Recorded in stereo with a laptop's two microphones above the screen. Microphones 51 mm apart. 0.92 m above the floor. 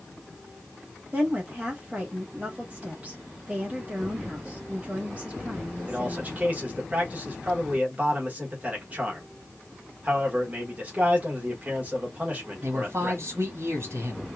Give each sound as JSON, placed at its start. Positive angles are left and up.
{"t": 1.1, "sound": "a woman speaking", "side_deg": -25, "distance_m": 1.2}
{"t": 5.9, "sound": "a man speaking", "side_deg": -25, "distance_m": 1.0}
{"t": 12.6, "sound": "a man speaking", "side_deg": -55, "distance_m": 1.5}